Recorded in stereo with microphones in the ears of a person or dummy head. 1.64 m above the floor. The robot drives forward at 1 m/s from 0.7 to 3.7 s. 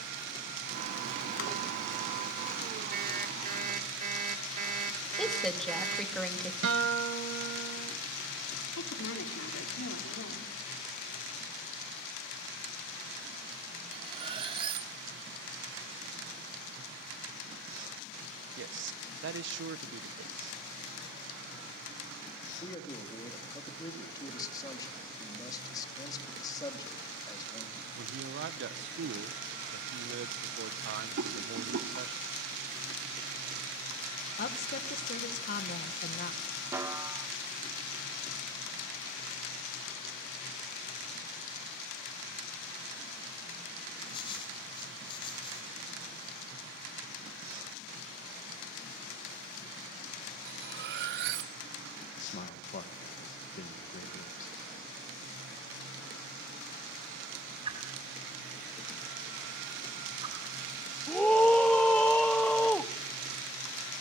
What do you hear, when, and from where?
1.4 s boiling: 75° left (ahead or behind), 9.5 m
2.9 s an alarm clock: 60° right (ahead or behind), 3 m; by 6.1 s 50° right (ahead or behind), 3.5 m
5.2 s a woman speaking: centre (ahead or behind), 2.5 m
6.6 s a guitar: 80° right, 2.5 m
8.8 s a woman speaking: 85° left, 4.5 m
13.9 s cutlery clinking: 30° right (ahead or behind), 2.5 m
18.6 s a man speaking: 70° right (ahead or behind), 1.1 m
22.5 s a man speaking: 25° left (ahead or behind), 3 m
27.9 s a man speaking: 65° right (ahead or behind), 1.0 m
31.2 s a rattle: 65° right (ahead or behind), 3 m
34.4 s a woman speaking: 50° left (ahead or behind), 1.5 m
36.7 s a snare drum: 15° right (ahead or behind), 0.5 m
44.1 s writing: 30° left (ahead or behind), 7 m
50.5 s cutlery clinking: 60° right (ahead or behind), 1.5 m
52.2 s a man speaking: 50° left (ahead or behind), 1.4 m
57.6 s a whoosh: 30° right (ahead or behind), 7.5 m
61.1 s a scream: 5° left (ahead or behind), 1.0 m